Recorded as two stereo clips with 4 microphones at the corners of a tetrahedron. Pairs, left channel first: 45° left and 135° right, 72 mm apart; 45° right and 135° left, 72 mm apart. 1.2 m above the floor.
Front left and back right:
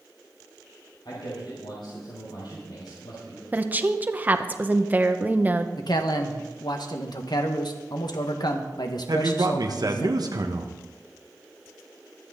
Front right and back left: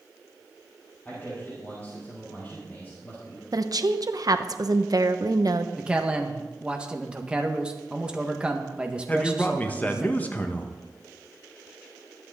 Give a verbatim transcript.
But a change of habits was invariably known. The Catalan watched him until Caderousse, almost overcome by this. Have you brought me sad news, Colonel?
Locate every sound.
1.1 s a man speaking: 25° left, 6 m
3.5 s a woman speaking: 160° left, 1.0 m
5.8 s a man speaking: 60° left, 1.6 m
9.1 s a man speaking: 110° right, 1.6 m